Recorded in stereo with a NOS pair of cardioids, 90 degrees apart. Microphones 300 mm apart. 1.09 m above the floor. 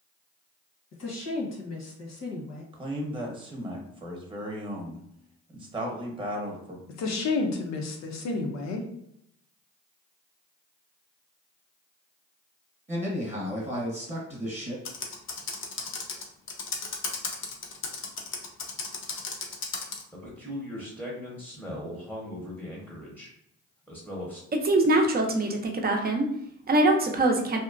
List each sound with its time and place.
0.9 s a woman speaking: 60° left, 1.1 m
2.7 s a man speaking: 15° right, 1.0 m
6.9 s a woman speaking: 70° left, 0.7 m
12.9 s a man speaking: 25° right, 1.1 m
14.8 s typing on a keyboard: 45° left, 0.6 m
20.1 s a man speaking: 5° right, 0.9 m
24.5 s a woman speaking: 30° right, 0.6 m